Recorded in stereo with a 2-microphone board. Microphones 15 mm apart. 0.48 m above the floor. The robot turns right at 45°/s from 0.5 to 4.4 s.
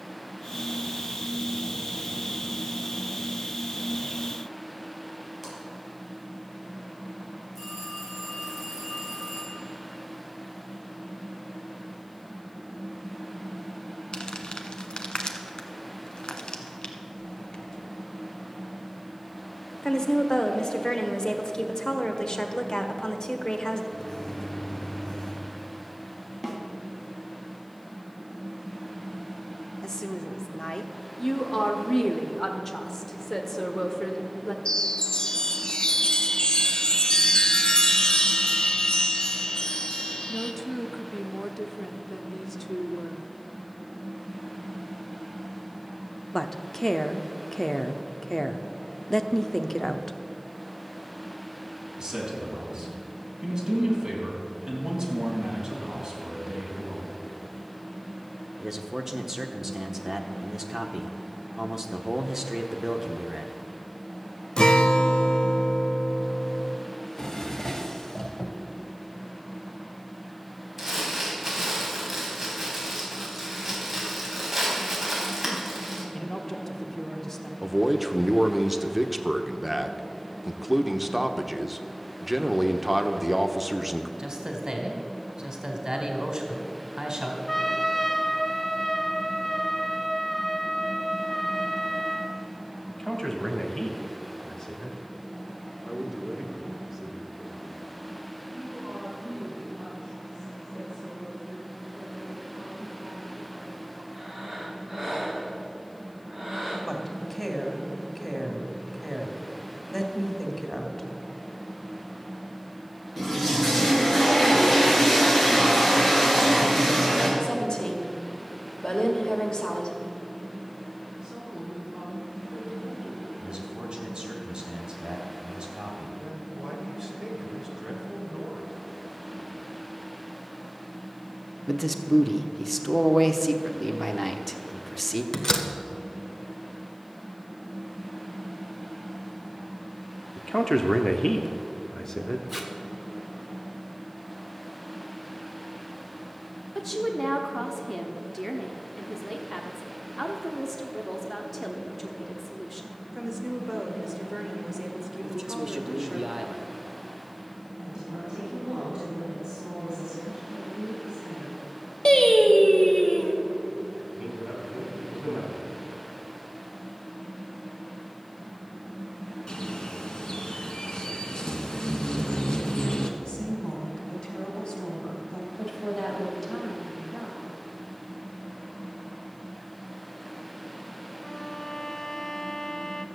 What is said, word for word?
From his new abode, Mister Vernon was able to keep a tolerably sharp lookout upon the two great houses. As soon as it was night. You are really unjust, said Sir Wilfrid. Let no two could be more different than these two were. But care, care, care. Let me think it out. Said to the house, he must do me a favor, and once more manage the house for a day alone. It is a fortunate circumstance that, in this copy, almost the whole history of the bill can be read. A voyage from New Orleans to Vicksburg and back, including stoppages, generally entitled the officers and... Just as they, just as Daddy Rochefort, I shall... Counters bring the heat. I see that. I would do anything. Care, care, care. Let me think it out. Seventeen. Berlin herring salad. It is a fortunate circumstance that in this copy. Why do you stay in this dreadful north? With this booty, he stole away secretly by night and proceeded. Counters were in a heap, I said. But you would now cross him, dear man, and his late habits out of the list of riddles about Tilly which awaited solution. From his new abode, Mister Vernon was able to keep the tolerable we should leave the island.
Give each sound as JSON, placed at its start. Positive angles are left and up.
{"t": 5.4, "sound": "a splash", "side_deg": -5, "distance_m": 5.0}
{"t": 7.5, "sound": "a phone ringing", "side_deg": 5, "distance_m": 5.5}
{"t": 14.1, "sound": "crumpling", "side_deg": 70, "distance_m": 1.3}
{"t": 19.8, "sound": "a woman speaking", "side_deg": 50, "distance_m": 1.4}
{"t": 23.9, "sound": "a microwave", "side_deg": 30, "distance_m": 0.7}
{"t": 26.4, "sound": "a snare drum", "side_deg": -10, "distance_m": 1.5}
{"t": 29.8, "sound": "a woman speaking", "side_deg": 30, "distance_m": 0.9}
{"t": 31.2, "sound": "a woman speaking", "side_deg": 15, "distance_m": 1.1}
{"t": 34.6, "sound": "a chime", "side_deg": 60, "distance_m": 1.0}
{"t": 40.3, "sound": "a woman speaking", "side_deg": 5, "distance_m": 0.7}
{"t": 46.3, "sound": "a woman speaking", "side_deg": 15, "distance_m": 0.7}
{"t": 52.0, "sound": "a man speaking", "side_deg": -45, "distance_m": 3.5}
{"t": 58.6, "sound": "a man speaking", "side_deg": -30, "distance_m": 0.8}
{"t": 64.6, "sound": "a guitar", "side_deg": 55, "distance_m": 0.8}
{"t": 67.0, "sound": "a drawer", "side_deg": 30, "distance_m": 1.3}
{"t": 70.8, "sound": "crumpling", "side_deg": -20, "distance_m": 3.5}
{"t": 76.1, "sound": "a man speaking", "side_deg": 20, "distance_m": 1.3}
{"t": 77.6, "sound": "a man speaking", "side_deg": -15, "distance_m": 0.9}
{"t": 84.2, "sound": "a man speaking", "side_deg": -50, "distance_m": 1.7}
{"t": 87.5, "sound": "a trumpet", "side_deg": 15, "distance_m": 2.0}
{"t": 92.9, "sound": "a man speaking", "side_deg": 30, "distance_m": 2.5}
{"t": 95.8, "sound": "a man speaking", "side_deg": -30, "distance_m": 1.5}
{"t": 98.5, "sound": "a woman speaking", "side_deg": -55, "distance_m": 4.5}
{"t": 104.2, "sound": "breathing", "side_deg": -30, "distance_m": 5.0}
{"t": 106.8, "sound": "a woman speaking", "side_deg": 10, "distance_m": 2.0}
{"t": 113.2, "sound": "a toilet flushing", "side_deg": 5, "distance_m": 5.0}
{"t": 117.4, "sound": "a woman speaking", "side_deg": 55, "distance_m": 2.0}
{"t": 121.2, "sound": "a woman speaking", "side_deg": -45, "distance_m": 5.5}
{"t": 123.4, "sound": "a man speaking", "side_deg": -65, "distance_m": 3.0}
{"t": 126.2, "sound": "a man speaking", "side_deg": -20, "distance_m": 2.5}
{"t": 131.7, "sound": "a man speaking", "side_deg": 0, "distance_m": 0.9}
{"t": 135.3, "sound": "a door slam", "side_deg": 40, "distance_m": 1.1}
{"t": 140.4, "sound": "a man speaking", "side_deg": 20, "distance_m": 0.8}
{"t": 142.5, "sound": "tape being pulled", "side_deg": -10, "distance_m": 1.7}
{"t": 146.8, "sound": "a woman speaking", "side_deg": 0, "distance_m": 1.1}
{"t": 153.1, "sound": "a woman speaking", "side_deg": -15, "distance_m": 1.8}
{"t": 155.2, "sound": "a man speaking", "side_deg": -40, "distance_m": 1.3}
{"t": 157.8, "sound": "a woman speaking", "side_deg": -55, "distance_m": 4.5}
{"t": 162.1, "sound": "singing", "side_deg": 45, "distance_m": 1.7}
{"t": 164.2, "sound": "a man speaking", "side_deg": -60, "distance_m": 5.0}
{"t": 169.5, "sound": "a bird", "side_deg": 75, "distance_m": 1.5}
{"t": 173.2, "sound": "a woman speaking", "side_deg": 65, "distance_m": 3.5}
{"t": 175.6, "sound": "a woman speaking", "side_deg": 10, "distance_m": 2.5}
{"t": 181.2, "sound": "a violin", "side_deg": 20, "distance_m": 0.6}